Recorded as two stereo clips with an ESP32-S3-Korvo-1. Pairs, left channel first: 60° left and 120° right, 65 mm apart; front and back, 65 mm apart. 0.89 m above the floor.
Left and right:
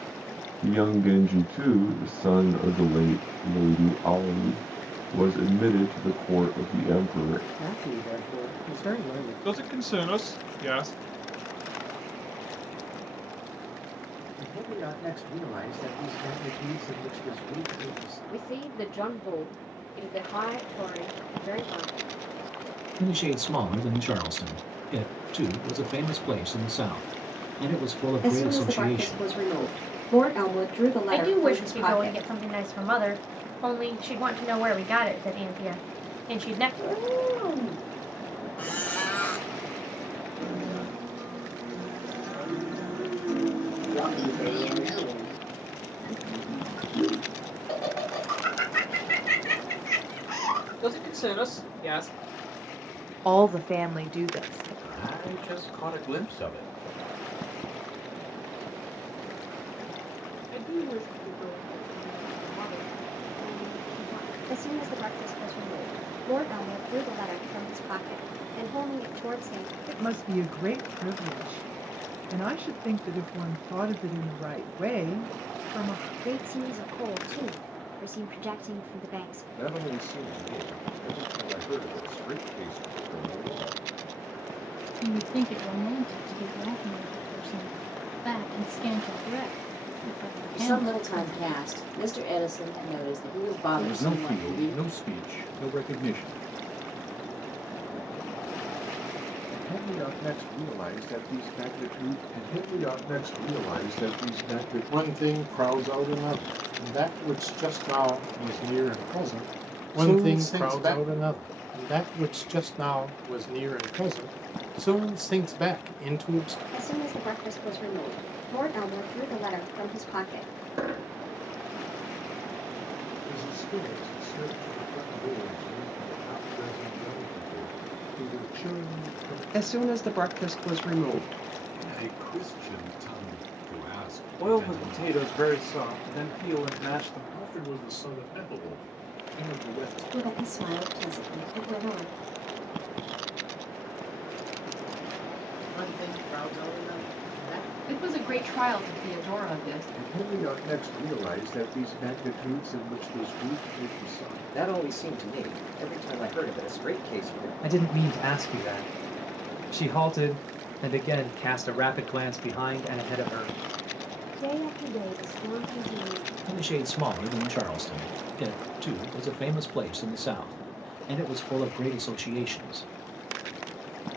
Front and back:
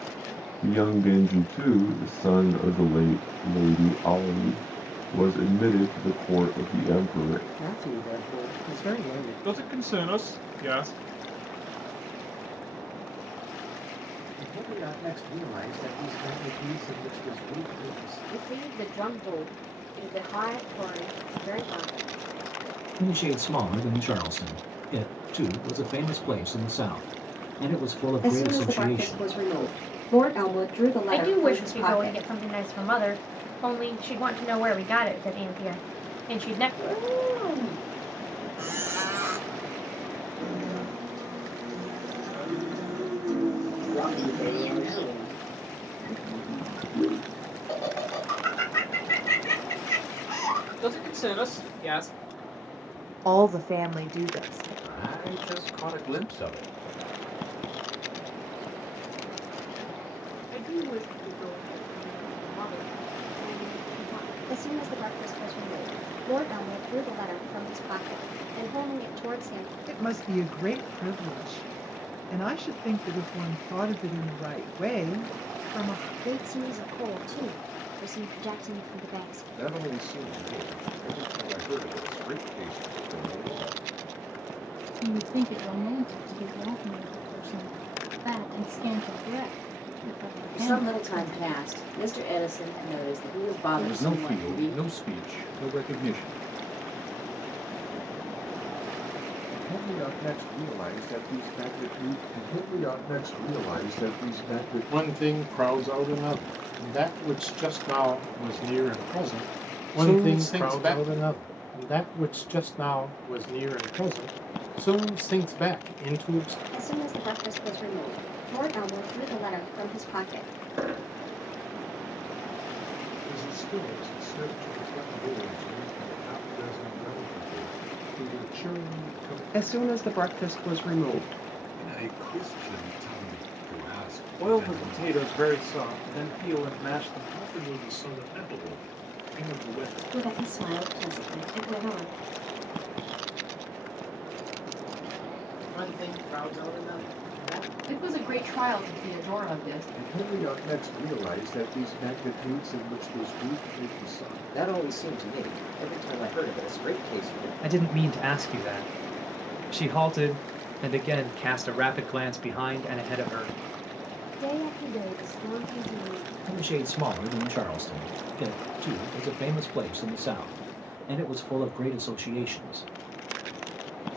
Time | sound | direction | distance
0.6 | a man speaking | 55° right | 0.8 m
7.6 | a man speaking | 15° left | 0.7 m
9.4 | a man speaking | 150° left | 0.9 m
14.4 | a man speaking | 170° left | 2 m
18.3 | a woman speaking | 45° left | 1.2 m
23.0 | a man speaking | 35° right | 1.1 m
28.2 | a woman speaking | 5° left | 1.2 m
31.1 | a woman speaking | 55° right | 1.0 m
36.8 | a cat meowing | 65° left | 2.5 m
38.6 | a squeak | 130° left | 0.6 m
40.4 | a guitar | 175° left | 1.7 m
43.9 | laughter | 40° left | 1.9 m
50.8 | a man speaking | 65° left | 2 m
53.2 | a woman speaking | 175° left | 0.6 m
54.8 | a man speaking | 25° left | 2 m
60.5 | a woman speaking | 45° left | 1.7 m
64.5 | a woman speaking | 165° right | 1.3 m
69.9 | a woman speaking | 80° right | 0.7 m
76.2 | a woman speaking | straight behind | 0.8 m
79.6 | a man speaking | 110° left | 1.0 m
85.0 | a woman speaking | 140° left | 0.7 m
90.5 | a woman speaking | 55° left | 1.8 m
93.8 | a man speaking | 90° left | 0.7 m
99.5 | a man speaking | 15° left | 0.6 m
102.3 | a man speaking | 15° left | 1.3 m
104.9 | a man speaking | 105° right | 1.1 m
110.0 | a man speaking | 45° right | 0.6 m
116.7 | a woman speaking | 35° left | 1.8 m
120.8 | a dropped coin | 145° right | 1.6 m
123.3 | a man speaking | 110° left | 1.2 m
129.5 | a woman speaking | 25° right | 0.7 m
131.8 | a man speaking | 145° right | 2 m
134.4 | a man speaking | 50° left | 1.0 m
137.3 | a man speaking | 75° left | 1.8 m
140.1 | a woman speaking | 120° right | 1.7 m
145.7 | a man speaking | 50° left | 2 m
147.9 | a woman speaking | 150° left | 1.8 m
149.9 | a man speaking | 5° left | 1.7 m
154.5 | a man speaking | 20° left | 1.0 m
157.6 | a man speaking | 90° left | 0.8 m
164.4 | a woman speaking | 40° left | 1.1 m
166.5 | a man speaking | 150° left | 0.9 m